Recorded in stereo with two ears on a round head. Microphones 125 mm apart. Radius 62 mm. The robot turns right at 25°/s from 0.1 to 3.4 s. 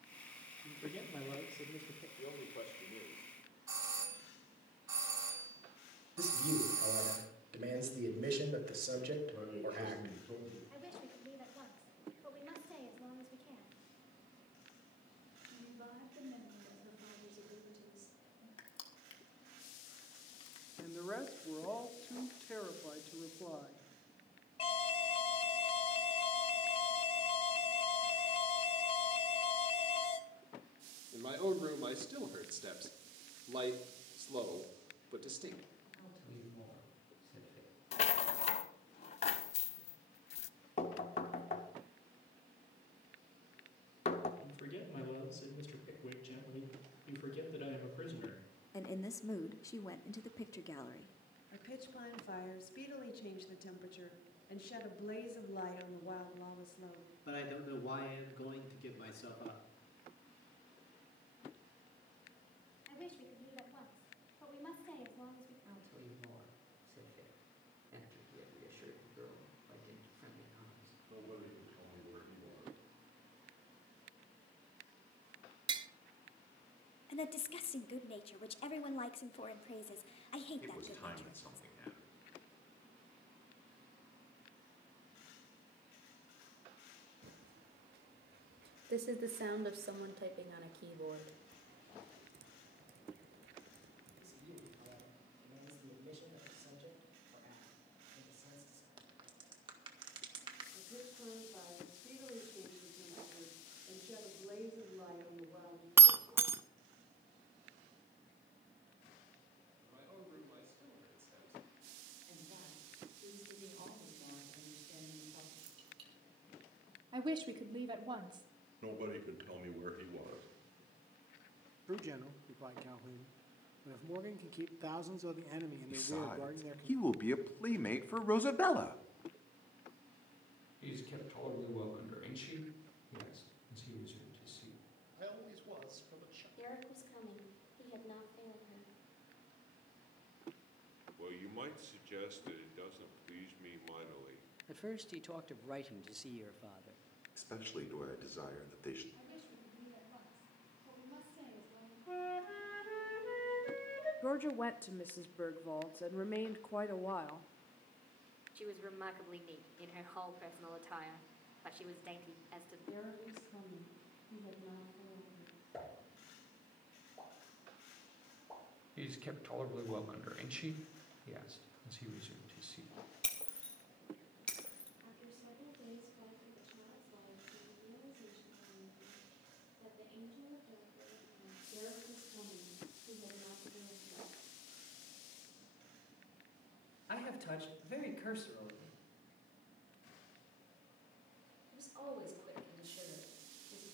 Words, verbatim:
You forget my life, said Mister Pitt. The only question is... This view, however, demands the admission of the subject or act. I wish we could leave at once, but we must stay as long as we can. Revive the memory of the fathers of liberties. And the rest were all too terrified to reply. In my own room, I still heard steps. Light, slow, but distinct. I'll tell you more, said Pitt. You forget, my love, said Mister Pickwick gently. You forget that I am a prisoner. And in this mood, she went into the picture gallery. Our pitch-pine fire speedily changed the temperature and shed a blaze of light on the wild lava slope. But I don't know why I am going to give myself up. I wish we could leave at once, but we must stay as long as we can. I'll tell you more, said Pitt, after he had reassured the girl by dint of friendly arms. Nobody would tell me where he was. And that disgusting good nature which everyone likes him for and praises. I hate it that good nature. It was time that something happened. This is the sound of someone typing on a keyboard. This view, however, demands the admission of the subject or act with the sense to The pitch-pine fire speedily changed the temperature and shed a blaze of light on the wild. I wish we could leave at once. Nobody could tell me where he was. True, General, replied Calhoun. But if Morgan can keep thousands of the enemy in their rear guarding their... he will be a playmate for Rosabella. He's kept tolerably well under, ain't she? Yes, as he resumed his seat. I always was from a child. Eric was coming. He had not failed her. Well, you might suggest that it doesn't please me mightily. At first, he talked of writing to see your father. Especially do I desire that they should... I wish we could leave at once, but we must stay as long as... Georgia went to Missus Bergwald's and remained quite a while. She was remarkably neat in her whole personal attire, but she was dainty as to... Eric was coming. He had not failed her. He's kept tolerably well under, ain't she? He asked, as he resumed his seat. I have touched very cursorily. It was always quick and assured.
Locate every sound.
0.6 s a man speaking: 5° right, 1.4 m; by 2.1 s 35° left, 1.4 m
2.2 s a man speaking: 55° left (ahead or behind), 1.9 m; by 3.2 s 45° left (ahead or behind), 1.9 m
3.7 s a doorbell: 25° right (ahead or behind), 3.5 m
6.2 s a man speaking: 70° right (ahead or behind), 3.5 m
9.3 s a man speaking: 10° right (ahead or behind), 7.5 m
10.7 s a woman speaking: 5° right (ahead or behind), 2.5 m
15.4 s a woman speaking: 80° right, 5.5 m
18.6 s crushing: 40° left (ahead or behind), 1.8 m
20.8 s a woman speaking: 5° left (ahead or behind), 1.2 m
24.6 s an alarm: 40° left (ahead or behind), 1.0 m
31.1 s a man speaking: 35° right (ahead or behind), 1.7 m
36.0 s a man speaking: 35° left (ahead or behind), 8 m
37.9 s a rattle: 45° left (ahead or behind), 0.5 m
40.8 s knocking: 50° left (ahead or behind), 1.1 m
44.4 s a man speaking: 50° left (ahead or behind), 5 m
48.7 s a woman speaking: 25° left (ahead or behind), 0.7 m
51.5 s a woman speaking: 75° left (ahead or behind), 3 m
57.2 s a man speaking: 80° left, 4.5 m
62.9 s a woman speaking: 10° left (ahead or behind), 4 m
65.7 s a man speaking: 20° right (ahead or behind), 6.5 m
71.1 s a man speaking: 35° right (ahead or behind), 6.5 m
75.7 s tapping: 35° right (ahead or behind), 0.6 m
77.1 s a woman speaking: 45° left (ahead or behind), 1.1 m
80.6 s a man speaking: 15° left (ahead or behind), 1.8 m
87.2 s typing on a keyboard: 80° right, 1.0 m
94.2 s a man speaking: 50° right (ahead or behind), 6 m
99.0 s a crack: 35° right (ahead or behind), 1.7 m
100.7 s a woman speaking: 5° right (ahead or behind), 7.5 m
106.0 s breaking glass: 15° right (ahead or behind), 0.6 m
109.8 s a man speaking: 20° right (ahead or behind), 7 m
112.3 s a woman speaking: 55° right (ahead or behind), 9.5 m
115.6 s keys jangling: 40° right (ahead or behind), 4.5 m
117.1 s a woman speaking: 30° right (ahead or behind), 1.2 m
118.8 s a man speaking: 65° right (ahead or behind), 2.5 m
121.9 s a man speaking: 20° right (ahead or behind), 0.8 m
125.9 s a man speaking: 15° left (ahead or behind), 0.8 m
130.8 s a man speaking: 40° left (ahead or behind), 5.5 m
135.2 s a man speaking: 65° right (ahead or behind), 2.5 m
136.6 s a woman speaking: 50° left (ahead or behind), 4 m
141.2 s a man speaking: 55° right (ahead or behind), 1.6 m
144.7 s a man speaking: centre (ahead or behind), 0.7 m
147.4 s a man speaking: 15° left (ahead or behind), 2 m
149.1 s a woman speaking: 40° right (ahead or behind), 6 m
152.1 s a flute: 10° left (ahead or behind), 3 m
154.2 s a woman speaking: 15° left (ahead or behind), 0.6 m
158.6 s a woman speaking: 10° right (ahead or behind), 1.5 m
162.9 s a woman speaking: 30° left (ahead or behind), 3.5 m
165.7 s a pop: centre (ahead or behind), 5.5 m
169.0 s a man speaking: 10° right (ahead or behind), 2 m
173.2 s breaking glass: 5° left (ahead or behind), 1.7 m
175.0 s a woman speaking: 40° right (ahead or behind), 6 m
181.7 s a woman speaking: 40° right (ahead or behind), 7 m
187.1 s a man speaking: 75° left (ahead or behind), 4 m
191.7 s a woman speaking: 35° right (ahead or behind), 7 m